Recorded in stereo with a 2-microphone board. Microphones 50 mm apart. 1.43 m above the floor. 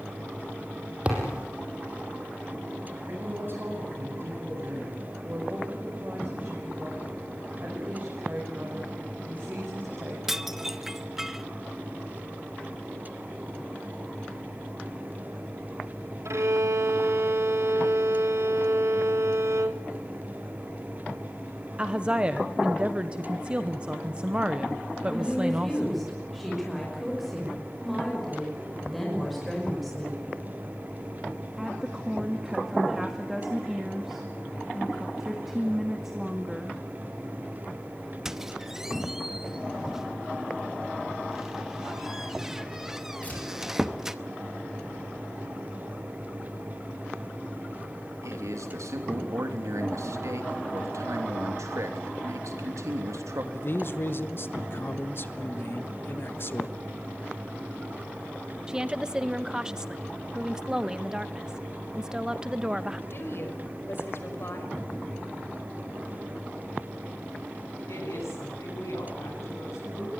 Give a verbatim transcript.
Ahaziah endeavored to conceal himself in Samaria, but was slain also. She tried coaxing mildly, then more strenuously. Add the corn cut from half a dozen ears, and cook fifteen minutes longer. It is the simple, ordinary mistake with time-worn trick that makes continuous trouble. For these reasons, the commons remain inexorable. She entered the sitting room cautiously, moving slowly in the darkness, and stole up to the door behind you, was his reply. It is really all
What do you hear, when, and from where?
1.1 s a thud: 20° right (ahead or behind), 5 m
3.0 s a man speaking: 50° right (ahead or behind), 9 m
5.2 s a woman speaking: 35° right (ahead or behind), 5 m
10.3 s dishes clattering: 5° right (ahead or behind), 0.8 m
16.2 s a violin: 70° right (ahead or behind), 2 m
21.8 s a woman speaking: 25° right (ahead or behind), 0.9 m
25.1 s a woman speaking: centre (ahead or behind), 6 m
31.6 s a woman speaking: 5° right (ahead or behind), 2.0 m
38.2 s a squeak: 10° right (ahead or behind), 0.8 m
43.2 s tearing paper: 30° left (ahead or behind), 6 m
48.2 s a man speaking: 85° right, 3 m
53.5 s a man speaking: 50° left (ahead or behind), 1.3 m
58.7 s a woman speaking: 15° right (ahead or behind), 1.1 m
63.1 s a woman speaking: 55° left (ahead or behind), 5.5 m
67.9 s a woman speaking: 85° left, 9 m